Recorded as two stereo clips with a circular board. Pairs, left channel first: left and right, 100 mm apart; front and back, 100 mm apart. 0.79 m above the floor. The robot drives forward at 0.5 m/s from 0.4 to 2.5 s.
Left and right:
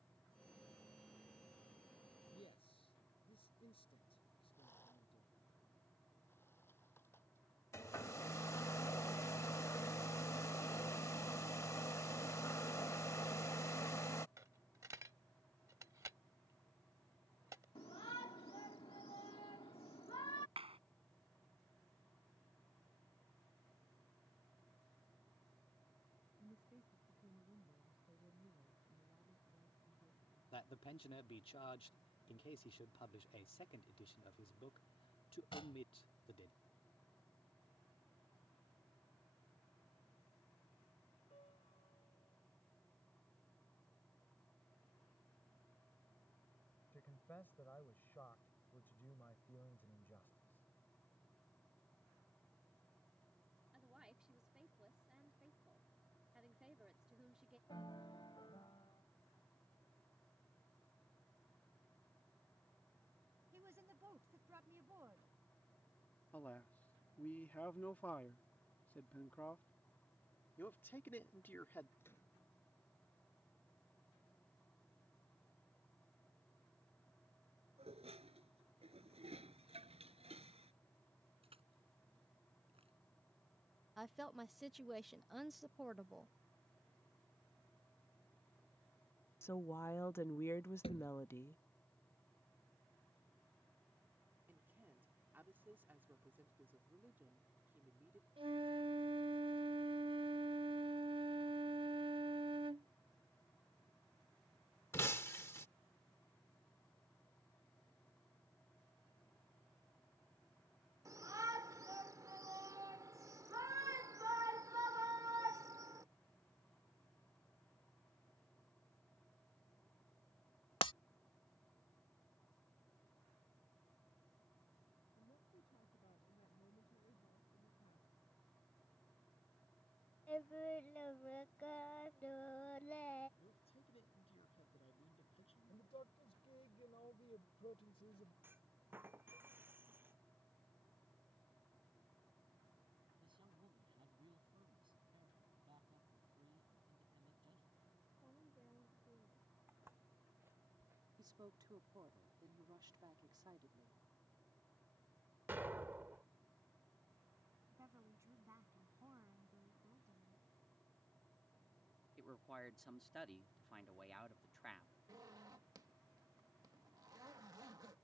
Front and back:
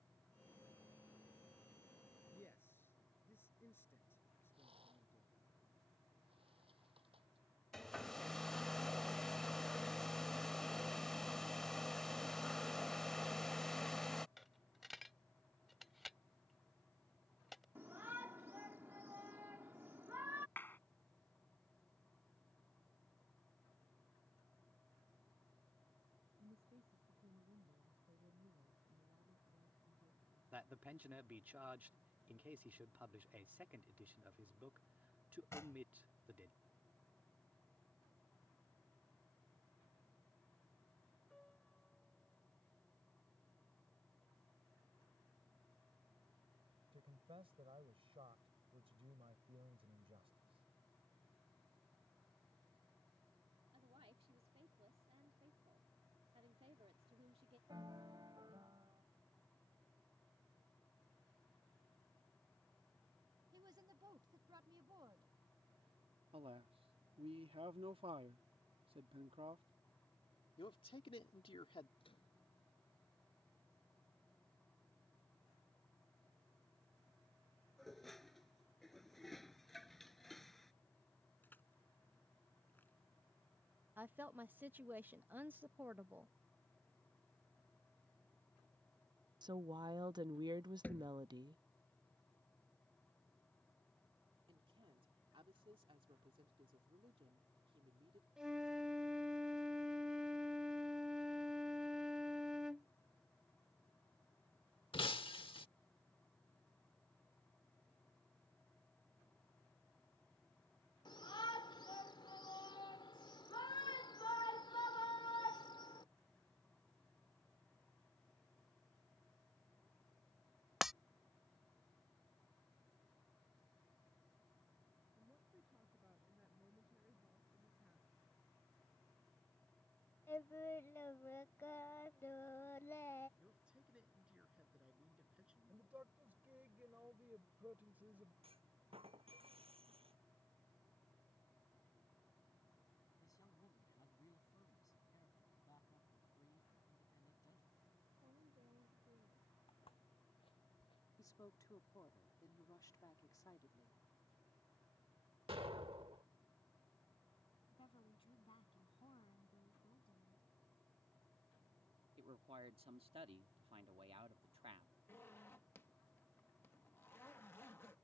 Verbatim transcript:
Yes, this instant is going to make it. Let the pensioner be charged, in case he should publish a second edition of his book, to omit the dead. To confess that I was shocked were to view my feelings in injustice. As a wife, she was faithless and faithful, having favorites to whom she gave... He was in the boat that brought me aboard. Alas, we have no fire, said Pencroft. You have taken it into your head. I felt my situation unsupportable. So wild and weird was the melody. In Kant, abbesses as representatives of religion in immediate... You've taken it into your head that I leave the kitchen. And the dark was big and all the appurtenances of... This young woman had real firmness of character to back up her free and independent judgment. He spoke to a porter, then he rushed back excitedly. Beverly drew back in horror and bewilderment. It required some study to find a way out of the trap.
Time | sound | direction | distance
2.3 | a man speaking | 65° left | ?
4.5 | a rattle | 155° left | ?
7.7 | a hair dryer | 80° left | ?
14.4 | a dropped coin | 90° right | ?
17.8 | a shout | 115° left | ?
20.6 | a clap | 70° right | ?
26.4 | a woman speaking | 170° right | ?
30.5 | a man speaking | 105° left | ?
35.5 | knocking | 60° left | ?
41.3 | a piano | 80° left | ?
46.9 | a man speaking | 160° left | ?
53.7 | a woman speaking | 170° right | ?
57.7 | a piano | 130° left | ?
63.5 | a woman speaking | 145° right | ?
66.3 | a man speaking | 165° left | ?
70.6 | a man speaking | 20° left | ?
72.0 | a microwave | 25° left | ?
77.8 | dishes clattering | 90° right | ?
81.4 | crushing | 70° right | ?
84.0 | a woman speaking | 175° right | ?
89.4 | a woman speaking | 150° left | ?
90.8 | a thud | 75° left | ?
94.5 | a woman speaking | 160° right | ?
98.4 | a flute | 100° right | ?
104.9 | breaking glass | 25° left | ?
111.0 | a shout | 35° right | ?
120.8 | breaking glass | 95° left | ?
125.1 | a woman speaking | 100° left | ?
130.3 | singing | 35° left | ?
133.4 | a man speaking | 100° left | ?
135.7 | a man speaking | 105° left | ?
138.4 | a clunk | 160° right | ?
143.2 | a man speaking | 55° right | ?
148.2 | a woman speaking | straight behind | ?
149.7 | footsteps | 20° right | ?
151.2 | a woman speaking | 50° right | ?
155.5 | an explosion | 160° right | ?
157.7 | a woman speaking | 25° right | ?
162.2 | a man speaking | straight behind | ?
165.1 | a zipper | 60° right | ?